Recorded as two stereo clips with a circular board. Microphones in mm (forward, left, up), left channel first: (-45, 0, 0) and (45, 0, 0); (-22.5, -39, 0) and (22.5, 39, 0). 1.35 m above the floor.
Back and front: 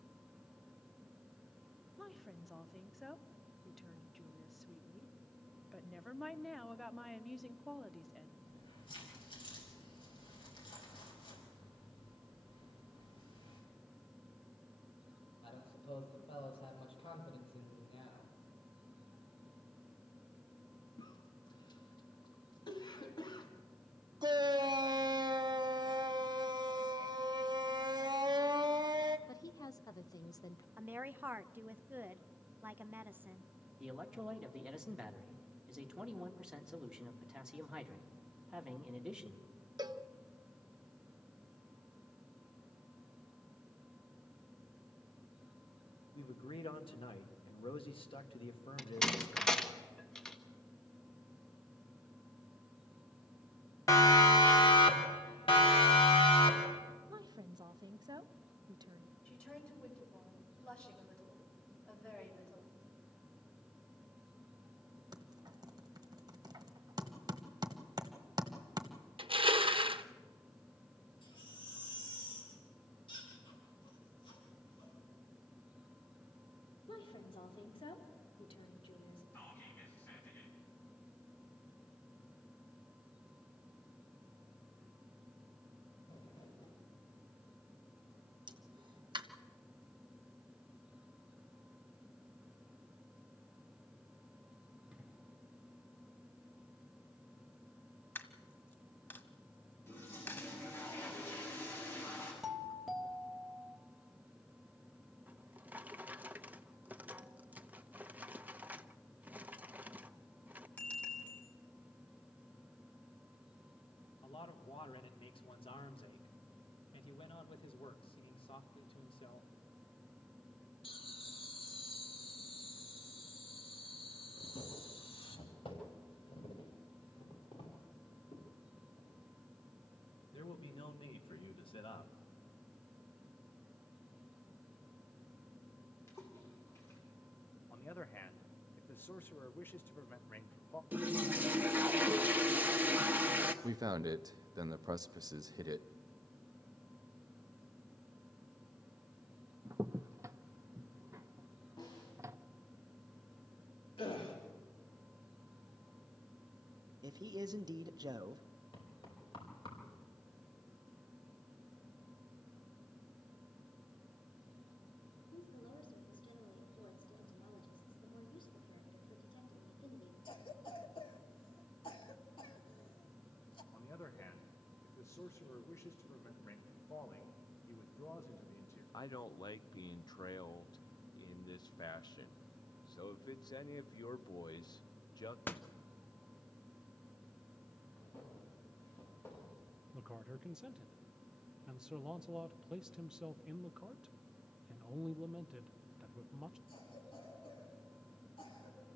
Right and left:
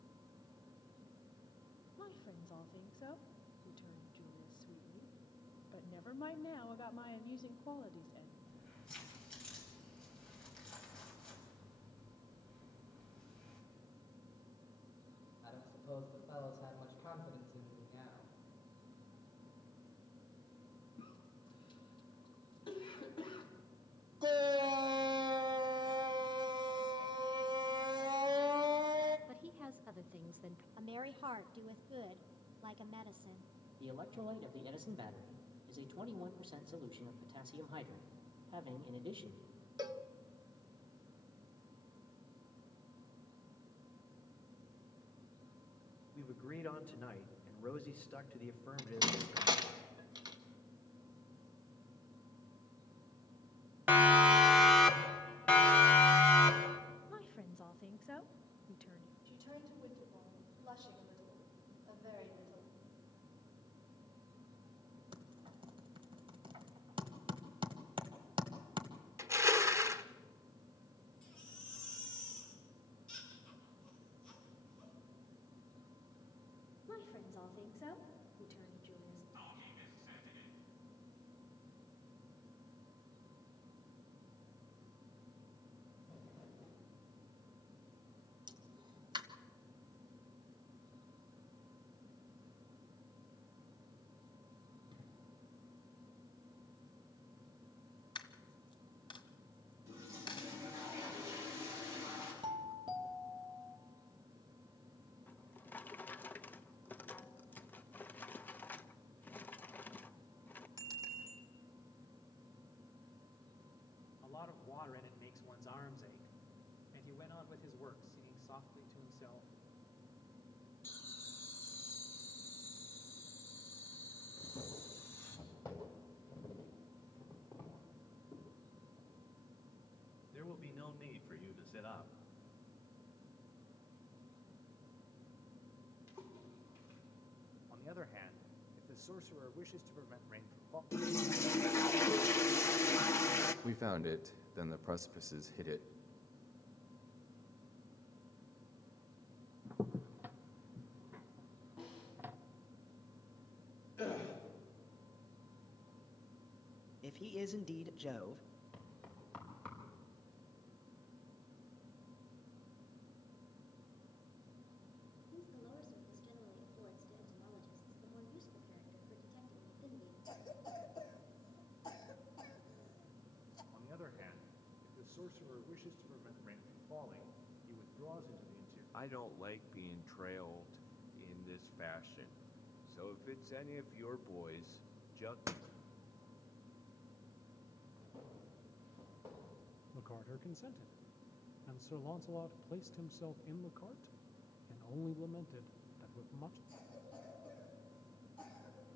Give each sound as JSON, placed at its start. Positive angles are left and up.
{"t": 2.0, "sound": "a woman speaking", "azimuth_deg": -90, "distance_m": 0.9}
{"t": 8.4, "sound": "keys jangling", "azimuth_deg": 160, "distance_m": 5.5}
{"t": 15.4, "sound": "a man speaking", "azimuth_deg": -165, "distance_m": 7.0}
{"t": 21.0, "sound": "a cough", "azimuth_deg": -145, "distance_m": 2.0}
{"t": 24.2, "sound": "a shout", "azimuth_deg": 35, "distance_m": 1.3}
{"t": 29.3, "sound": "a woman speaking", "azimuth_deg": 135, "distance_m": 0.7}
{"t": 30.8, "sound": "a woman speaking", "azimuth_deg": 70, "distance_m": 0.7}
{"t": 33.8, "sound": "a man speaking", "azimuth_deg": 85, "distance_m": 2.0}
{"t": 39.8, "sound": "a cowbell", "azimuth_deg": 30, "distance_m": 0.9}
{"t": 46.1, "sound": "a man speaking", "azimuth_deg": 170, "distance_m": 1.6}
{"t": 48.8, "sound": "a door slam", "azimuth_deg": 100, "distance_m": 1.5}
{"t": 53.9, "sound": "a siren", "azimuth_deg": 130, "distance_m": 2.5}
{"t": 57.1, "sound": "a woman speaking", "azimuth_deg": -40, "distance_m": 0.9}
{"t": 59.2, "sound": "a woman speaking", "azimuth_deg": 105, "distance_m": 5.0}
{"t": 65.1, "sound": "typing on a keyboard", "azimuth_deg": 45, "distance_m": 1.4}
{"t": 69.2, "sound": "crushing", "azimuth_deg": 5, "distance_m": 0.9}
{"t": 71.2, "sound": "a baby crying", "azimuth_deg": 160, "distance_m": 6.0}
{"t": 76.9, "sound": "a woman speaking", "azimuth_deg": -175, "distance_m": 4.0}
{"t": 79.3, "sound": "whispering", "azimuth_deg": 115, "distance_m": 5.5}
{"t": 86.0, "sound": "crumpling", "azimuth_deg": 145, "distance_m": 9.0}
{"t": 88.5, "sound": "a pop", "azimuth_deg": 30, "distance_m": 1.2}
{"t": 94.9, "sound": "an explosion", "azimuth_deg": 85, "distance_m": 3.0}
{"t": 98.2, "sound": "a dropped coin", "azimuth_deg": -115, "distance_m": 1.6}
{"t": 99.9, "sound": "a toilet flushing", "azimuth_deg": 115, "distance_m": 7.0}
{"t": 102.4, "sound": "a doorbell", "azimuth_deg": 90, "distance_m": 2.5}
{"t": 105.3, "sound": "a drawer", "azimuth_deg": -60, "distance_m": 0.7}
{"t": 110.8, "sound": "a bicycle bell", "azimuth_deg": 110, "distance_m": 3.5}
{"t": 114.2, "sound": "a man speaking", "azimuth_deg": -170, "distance_m": 1.5}
{"t": 120.8, "sound": "laughter", "azimuth_deg": 175, "distance_m": 3.0}
{"t": 124.4, "sound": "footsteps", "azimuth_deg": -165, "distance_m": 6.5}
{"t": 130.3, "sound": "a man speaking", "azimuth_deg": 165, "distance_m": 2.0}
{"t": 136.1, "sound": "a splash", "azimuth_deg": 120, "distance_m": 5.5}
{"t": 137.7, "sound": "a man speaking", "azimuth_deg": 115, "distance_m": 1.0}
{"t": 140.9, "sound": "a toilet flushing", "azimuth_deg": -65, "distance_m": 1.0}
{"t": 143.6, "sound": "a man speaking", "azimuth_deg": 20, "distance_m": 0.6}
{"t": 149.7, "sound": "a crack", "azimuth_deg": 15, "distance_m": 0.5}
{"t": 151.8, "sound": "a snare drum", "azimuth_deg": 140, "distance_m": 7.0}
{"t": 154.0, "sound": "a gasp", "azimuth_deg": 175, "distance_m": 4.0}
{"t": 157.0, "sound": "a man speaking", "azimuth_deg": -25, "distance_m": 0.7}
{"t": 158.7, "sound": "knocking", "azimuth_deg": 165, "distance_m": 5.5}
{"t": 165.3, "sound": "a woman speaking", "azimuth_deg": -160, "distance_m": 3.5}
{"t": 170.2, "sound": "a cough", "azimuth_deg": -160, "distance_m": 2.0}
{"t": 173.7, "sound": "a man speaking", "azimuth_deg": 120, "distance_m": 1.5}
{"t": 178.9, "sound": "a man speaking", "azimuth_deg": -160, "distance_m": 0.6}
{"t": 185.5, "sound": "a door slam", "azimuth_deg": 115, "distance_m": 0.8}
{"t": 188.0, "sound": "footsteps", "azimuth_deg": 120, "distance_m": 9.0}
{"t": 189.9, "sound": "a man speaking", "azimuth_deg": -80, "distance_m": 0.5}
{"t": 196.7, "sound": "a cough", "azimuth_deg": 165, "distance_m": 10.0}